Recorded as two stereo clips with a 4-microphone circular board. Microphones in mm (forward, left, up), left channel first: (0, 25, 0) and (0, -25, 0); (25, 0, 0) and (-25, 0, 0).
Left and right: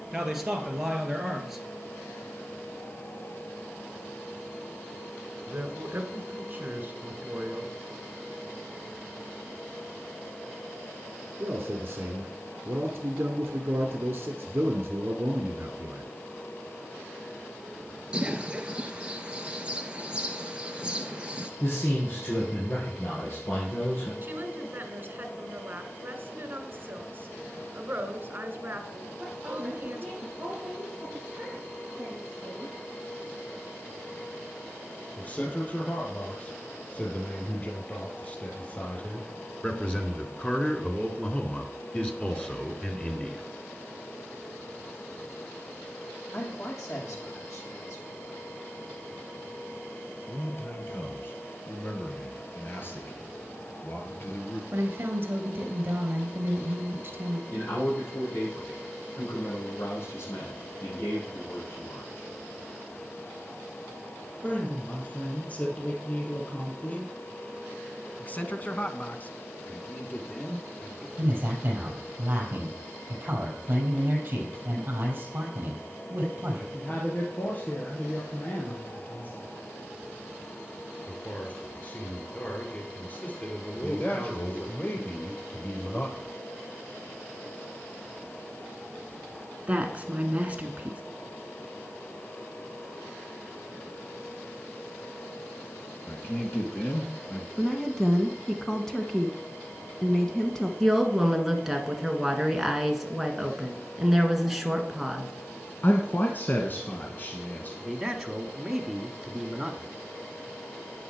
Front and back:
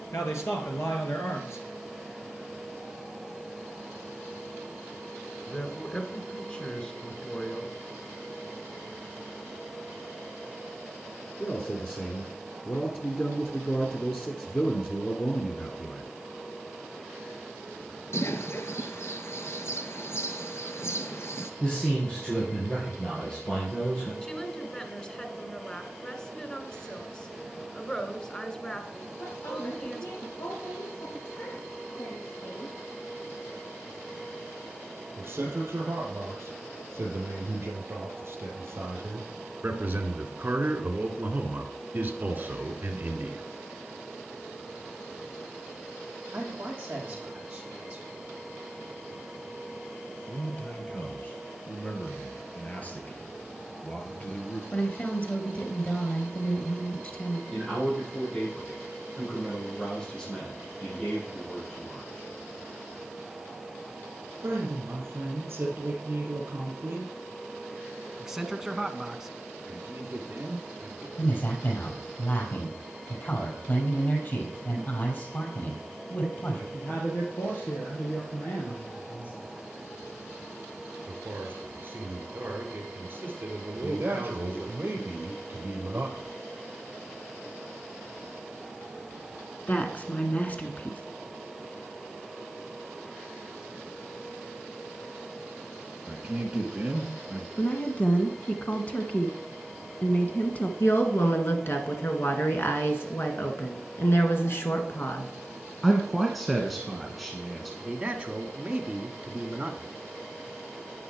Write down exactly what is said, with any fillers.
Now they stop and lie on their arms. Every picture is oil. They all say the same. What ought to be done with regard to those six villains who are roaming about here? This seems to have been recognized by those who... Two injured vintners' heads in their lap rested on the silks. Arose, eyes rapid, holding hands. The center's your hot box, said the man who jumped off to step beside him. Representative Carter of Oklahoma is also an Indian. I'm quite satisfied, she answered. When the time comes, remember me and ask the king. Welcome to the room. But I found Toby didn't die the minute he reached town. An hour before daybreak, Cucamello aroused his men and gave the word to march. Brandon, my friend, said Blake Needle calmly. Eccentrics are hotbox. Can you get down? And they sat down, laughing, the color flaming in their cheeks and eyes sparkling with pleasure. You have a good force here under your command. So far as we see in the dark, it consisted of a little natural that may be to be monotonous. That's my masterpiece. I can't get them. I... When I had done, he called Turkey and made him tell. The old woman looked up with her watery eyes wide open, and there was a short pause. I'm quite satisfied, she answered. The natural may be to be monotonous.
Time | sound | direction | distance
0.1 | a man speaking | 5° right | 2.5 m
5.5 | a man speaking | 60° right | 2 m
11.4 | a man speaking | 55° right | 1.6 m
18.1 | a bird | 25° right | 1.1 m
21.6 | a man speaking | 65° left | 3.5 m
24.2 | a woman speaking | 65° right | 1.9 m
29.2 | a woman speaking | 15° right | 5.5 m
35.2 | a man speaking | 150° left | 4 m
39.6 | a man speaking | 145° left | 2.0 m
46.3 | a man speaking | 120° left | 5.5 m
50.3 | a man speaking | 55° left | 3 m
54.7 | a woman speaking | 55° right | 2.5 m
57.5 | a man speaking | 80° left | 6.5 m
64.4 | a woman speaking | 145° left | 4.5 m
68.2 | a man speaking | 100° left | 1.2 m
69.7 | a man speaking | 130° left | 2.5 m
71.2 | a man speaking | 45° right | 5.5 m
76.7 | a man speaking | 45° left | 3.5 m
81.1 | a man speaking | 140° left | 2 m
83.8 | a man speaking | 135° left | 4.5 m
89.7 | a woman speaking | 40° right | 1.6 m
96.1 | a man speaking | 105° left | 1.9 m
97.6 | a woman speaking | 25° left | 1.3 m
100.8 | a woman speaking | straight ahead | 2.5 m
105.8 | a man speaking | 85° left | 1.5 m
107.8 | a man speaking | 160° right | 1.1 m